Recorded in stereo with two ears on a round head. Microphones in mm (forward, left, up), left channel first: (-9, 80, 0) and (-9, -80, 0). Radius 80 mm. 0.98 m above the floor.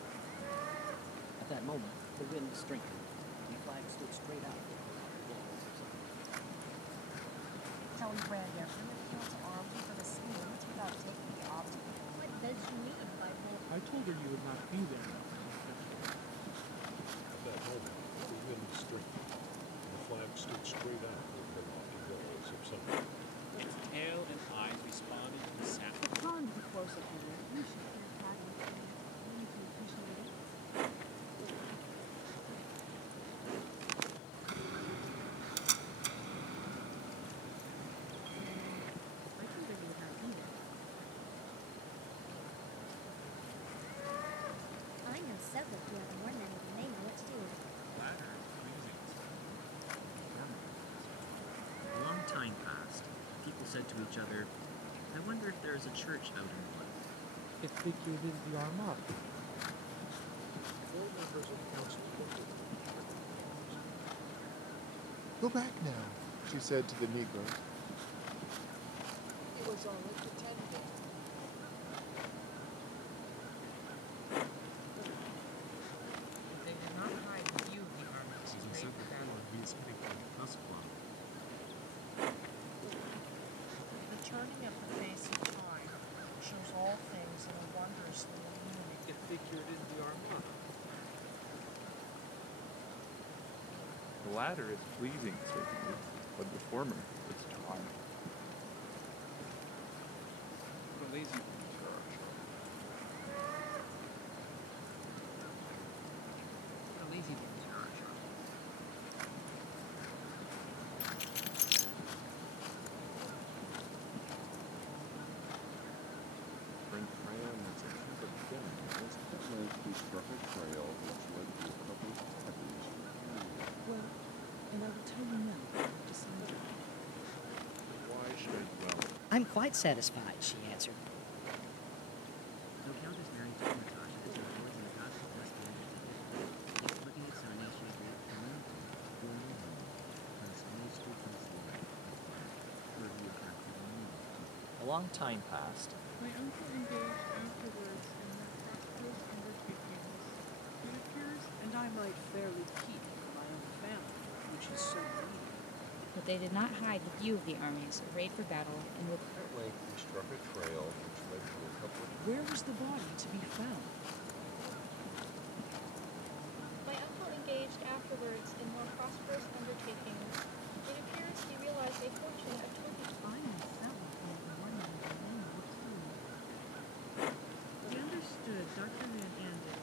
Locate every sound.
1.4 s a man speaking: 30° left (ahead or behind); by 6.2 s 20° right (ahead or behind)
8.0 s a woman speaking: 20° right (ahead or behind)
12.2 s a woman speaking: 50° right (ahead or behind)
13.7 s a woman speaking: 75° right (ahead or behind)
17.3 s a man speaking: 40° left (ahead or behind)
23.6 s a man speaking: 50° left (ahead or behind)
26.0 s a woman speaking: 25° left (ahead or behind)
27.5 s a woman speaking: 70° right (ahead or behind)
34.5 s a door slam: 65° right (ahead or behind)
39.4 s a woman speaking: 85° right
45.0 s a woman speaking: 45° right (ahead or behind)
47.9 s a man speaking: 75° right (ahead or behind)
51.9 s a man speaking: 80° left
57.6 s a man speaking: 25° right (ahead or behind)
59.1 s knocking: 25° right (ahead or behind)
60.8 s a man speaking: 80° right
65.4 s a man speaking: 20° right (ahead or behind)
69.5 s a woman speaking: 30° right (ahead or behind)
76.5 s a woman speaking: 75° left (ahead or behind)
78.5 s a man speaking: 80° left
84.1 s a woman speaking: 50° right (ahead or behind)
89.1 s a man speaking: 65° left (ahead or behind)
94.2 s a man speaking: 10° left (ahead or behind)
100.9 s a man speaking: 55° left (ahead or behind)
107.0 s a man speaking: 75° left (ahead or behind)
111.0 s keys jangling: 60° left (ahead or behind)
116.9 s a man speaking: 15° right (ahead or behind)
119.3 s a man speaking: 20° right (ahead or behind)
123.8 s a woman speaking: 60° right (ahead or behind)
127.9 s a man speaking: 55° right (ahead or behind)
129.3 s a man speaking: 45° left (ahead or behind)
132.8 s a man speaking: 85° left
138.3 s a man speaking: 65° left (ahead or behind)
144.8 s a man speaking: 25° right (ahead or behind)
146.2 s a woman speaking: 45° left (ahead or behind)
151.6 s a woman speaking: 55° left (ahead or behind)
156.2 s a woman speaking: 35° left (ahead or behind)
159.3 s a man speaking: 5° right (ahead or behind)
162.2 s a woman speaking: 45° right (ahead or behind)
166.9 s a woman speaking: 40° right (ahead or behind)
173.2 s a woman speaking: 80° left
177.9 s a woman speaking: 50° left (ahead or behind)